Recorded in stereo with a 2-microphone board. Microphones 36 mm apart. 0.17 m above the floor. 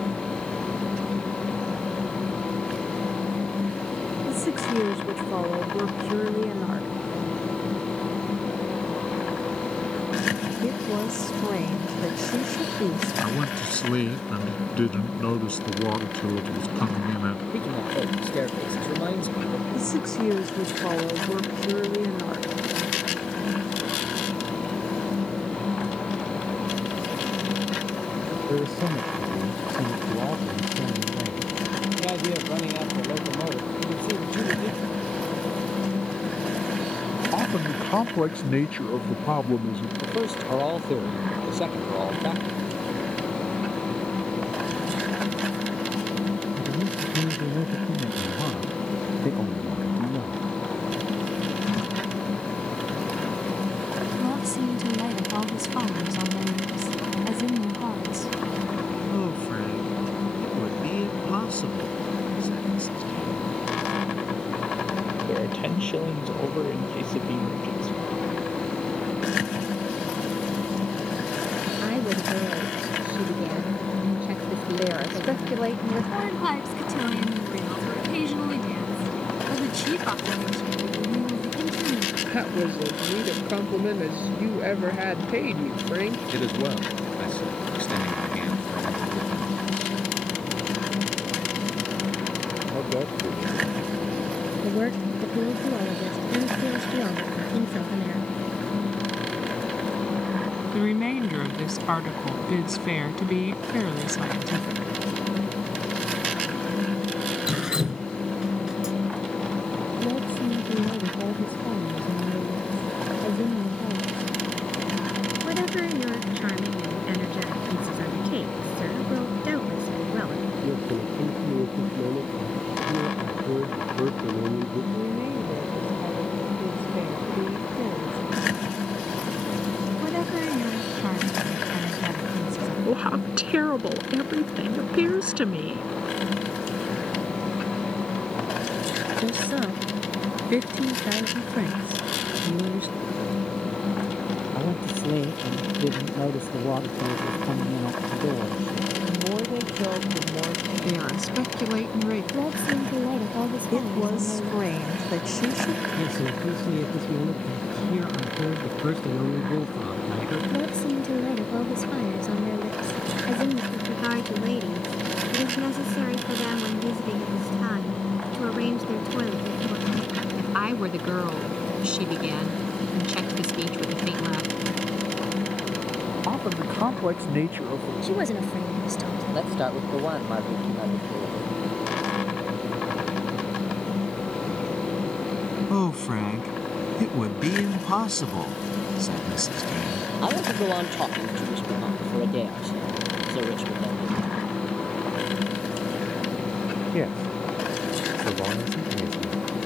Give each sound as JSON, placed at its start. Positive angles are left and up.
{"t": 4.3, "sound": "a woman speaking", "side_deg": 0}
{"t": 10.6, "sound": "a woman speaking", "side_deg": 15}
{"t": 13.2, "sound": "a man speaking", "side_deg": 35}
{"t": 17.5, "sound": "a man speaking", "side_deg": 40}
{"t": 19.7, "sound": "a woman speaking", "side_deg": 15}
{"t": 28.5, "sound": "a man speaking", "side_deg": -5}
{"t": 32.0, "sound": "a man speaking", "side_deg": 40}
{"t": 37.3, "sound": "a man speaking", "side_deg": 30}
{"t": 40.0, "sound": "a man speaking", "side_deg": -15}
{"t": 46.6, "sound": "a man speaking", "side_deg": -40}
{"t": 47.9, "sound": "a man speaking", "side_deg": 60}
{"t": 54.2, "sound": "a woman speaking", "side_deg": -15}
{"t": 59.1, "sound": "a man speaking", "side_deg": 40}
{"t": 65.3, "sound": "a man speaking", "side_deg": 25}
{"t": 71.6, "sound": "a woman speaking", "side_deg": -40}
{"t": 74.8, "sound": "a woman speaking", "side_deg": 10}
{"t": 76.1, "sound": "a woman speaking", "side_deg": 5}
{"t": 82.2, "sound": "a woman speaking", "side_deg": -45}
{"t": 86.3, "sound": "a man speaking", "side_deg": 35}
{"t": 92.7, "sound": "a man speaking", "side_deg": -20}
{"t": 94.6, "sound": "a woman speaking", "side_deg": -5}
{"t": 100.7, "sound": "a woman speaking", "side_deg": 10}
{"t": 107.5, "sound": "dripping", "side_deg": -20}
{"t": 110.0, "sound": "a woman speaking", "side_deg": 45}
{"t": 115.4, "sound": "a woman speaking", "side_deg": -35}
{"t": 120.6, "sound": "a man speaking", "side_deg": -60}
{"t": 124.9, "sound": "a woman speaking", "side_deg": -70}
{"t": 130.0, "sound": "a woman speaking", "side_deg": -20}
{"t": 132.8, "sound": "a woman speaking", "side_deg": -35}
{"t": 139.2, "sound": "a woman speaking", "side_deg": -50}
{"t": 144.5, "sound": "a man speaking", "side_deg": 75}
{"t": 149.0, "sound": "a woman speaking", "side_deg": -60}
{"t": 150.8, "sound": "a woman speaking", "side_deg": 0}
{"t": 152.3, "sound": "a woman speaking", "side_deg": -45}
{"t": 153.7, "sound": "a woman speaking", "side_deg": 10}
{"t": 156.0, "sound": "a man speaking", "side_deg": 15}
{"t": 160.5, "sound": "a woman speaking", "side_deg": 25}
{"t": 163.7, "sound": "a woman speaking", "side_deg": -5}
{"t": 170.4, "sound": "a woman speaking", "side_deg": -30}
{"t": 176.3, "sound": "a man speaking", "side_deg": -75}
{"t": 178.0, "sound": "a woman speaking", "side_deg": 10}
{"t": 179.3, "sound": "a man speaking", "side_deg": -25}
{"t": 185.7, "sound": "a man speaking", "side_deg": 15}
{"t": 190.2, "sound": "a man speaking", "side_deg": -15}
{"t": 196.9, "sound": "a man speaking", "side_deg": 25}